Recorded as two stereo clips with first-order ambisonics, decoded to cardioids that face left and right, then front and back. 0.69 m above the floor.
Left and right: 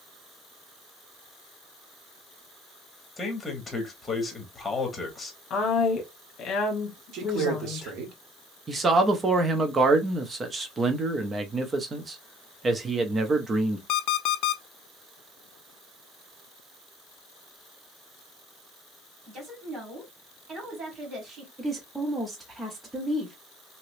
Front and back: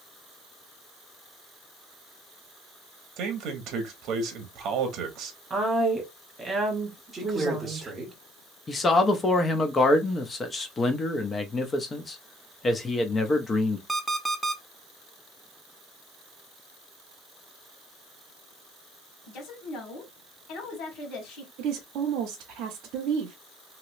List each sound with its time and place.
3.2 s a man speaking: 170° left, 0.9 m
5.5 s a woman speaking: 115° left, 1.0 m
7.1 s a man speaking: 105° right, 1.3 m
8.7 s a man speaking: 45° right, 0.6 m
13.9 s an alarm clock: 95° left, 0.6 m
19.3 s a woman speaking: 30° right, 1.9 m
21.6 s a woman speaking: 175° right, 1.1 m